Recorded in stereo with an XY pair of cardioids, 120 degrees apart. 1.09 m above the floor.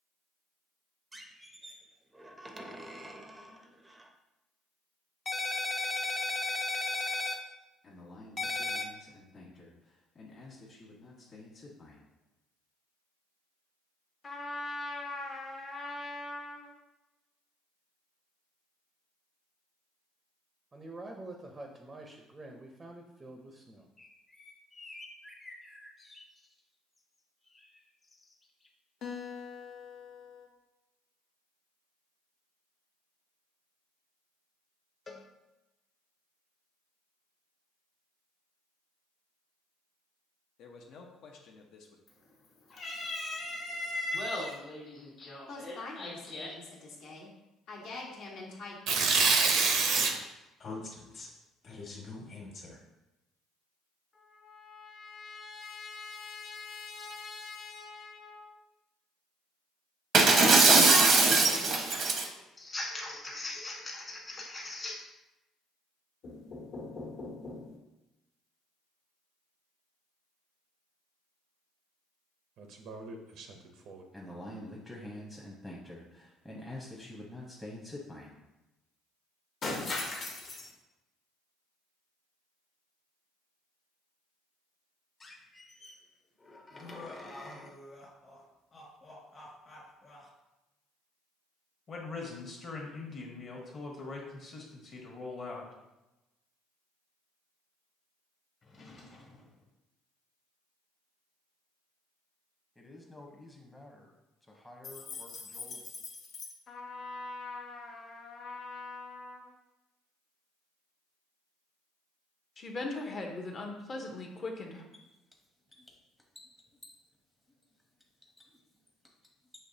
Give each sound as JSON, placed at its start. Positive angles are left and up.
{"t": 1.1, "sound": "a squeak", "azimuth_deg": -15, "distance_m": 0.5}
{"t": 5.2, "sound": "a ringtone", "azimuth_deg": 25, "distance_m": 0.6}
{"t": 7.8, "sound": "a man speaking", "azimuth_deg": 30, "distance_m": 1.4}
{"t": 14.2, "sound": "a trumpet", "azimuth_deg": 30, "distance_m": 0.7}
{"t": 20.7, "sound": "a man speaking", "azimuth_deg": -20, "distance_m": 0.6}
{"t": 24.0, "sound": "a bird", "azimuth_deg": 20, "distance_m": 0.6}
{"t": 29.0, "sound": "a guitar", "azimuth_deg": 60, "distance_m": 0.7}
{"t": 35.1, "sound": "a cowbell", "azimuth_deg": 25, "distance_m": 0.7}
{"t": 40.6, "sound": "a man speaking", "azimuth_deg": 65, "distance_m": 0.7}
{"t": 42.1, "sound": "a cat meowing", "azimuth_deg": 45, "distance_m": 1.4}
{"t": 44.1, "sound": "laughter", "azimuth_deg": 35, "distance_m": 1.4}
{"t": 45.5, "sound": "a woman speaking", "azimuth_deg": 65, "distance_m": 1.4}
{"t": 48.9, "sound": "tearing paper", "azimuth_deg": -60, "distance_m": 0.6}
{"t": 50.6, "sound": "a woman speaking", "azimuth_deg": 40, "distance_m": 1.5}
{"t": 54.1, "sound": "a trumpet", "azimuth_deg": 35, "distance_m": 1.7}
{"t": 60.1, "sound": "breaking glass", "azimuth_deg": -50, "distance_m": 0.6}
{"t": 62.6, "sound": "scissors", "azimuth_deg": 20, "distance_m": 1.2}
{"t": 66.2, "sound": "knocking", "azimuth_deg": 55, "distance_m": 1.4}
{"t": 72.6, "sound": "a man speaking", "azimuth_deg": -65, "distance_m": 0.6}
{"t": 74.1, "sound": "a man speaking", "azimuth_deg": 0, "distance_m": 0.8}
{"t": 79.6, "sound": "breaking glass", "azimuth_deg": 40, "distance_m": 1.0}
{"t": 85.2, "sound": "a squeak", "azimuth_deg": 25, "distance_m": 0.8}
{"t": 86.7, "sound": "laughter", "azimuth_deg": 35, "distance_m": 1.7}
{"t": 91.9, "sound": "a man speaking", "azimuth_deg": 40, "distance_m": 1.3}
{"t": 98.6, "sound": "a drawer", "azimuth_deg": 45, "distance_m": 1.6}
{"t": 102.8, "sound": "a man speaking", "azimuth_deg": 10, "distance_m": 0.9}
{"t": 104.8, "sound": "keys jangling", "azimuth_deg": 55, "distance_m": 1.3}
{"t": 106.7, "sound": "a trumpet", "azimuth_deg": 45, "distance_m": 0.6}
{"t": 112.6, "sound": "a woman speaking", "azimuth_deg": 35, "distance_m": 0.8}
{"t": 114.9, "sound": "a squeak", "azimuth_deg": 5, "distance_m": 0.8}